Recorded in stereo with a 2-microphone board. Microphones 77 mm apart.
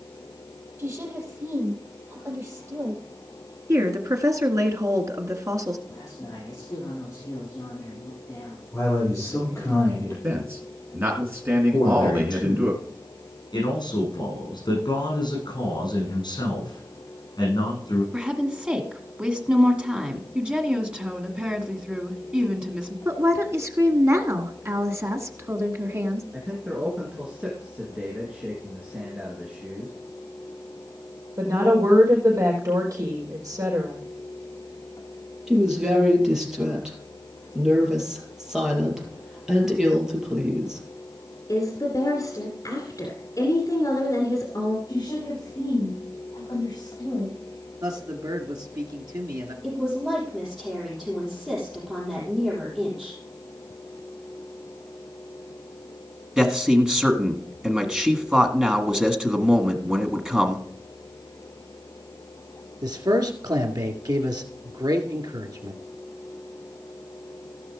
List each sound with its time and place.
0.8 s a woman speaking: 35° right (ahead or behind), 4.5 m
3.7 s a woman speaking: 45° right (ahead or behind), 1.7 m
5.9 s a man speaking: 40° left (ahead or behind), 6.5 m
8.7 s a man speaking: 40° left (ahead or behind), 5.5 m
10.2 s a man speaking: 30° right (ahead or behind), 2 m
11.7 s a man speaking: 70° left (ahead or behind), 7 m
18.1 s a woman speaking: 15° right (ahead or behind), 1.6 m
20.4 s a woman speaking: 15° right (ahead or behind), 1.7 m
23.1 s a woman speaking: 40° right (ahead or behind), 1.4 m
26.3 s a man speaking: 15° right (ahead or behind), 2.5 m
31.4 s a woman speaking: 50° right (ahead or behind), 5 m
35.5 s a woman speaking: 10° right (ahead or behind), 4 m
41.5 s a woman speaking: 45° left (ahead or behind), 2 m
44.9 s a woman speaking: 65° left (ahead or behind), 8 m
47.8 s a man speaking: 55° right (ahead or behind), 1.9 m
49.6 s a woman speaking: centre (ahead or behind), 5 m
56.4 s a man speaking: 10° right (ahead or behind), 1.4 m
62.8 s a man speaking: 60° right (ahead or behind), 2 m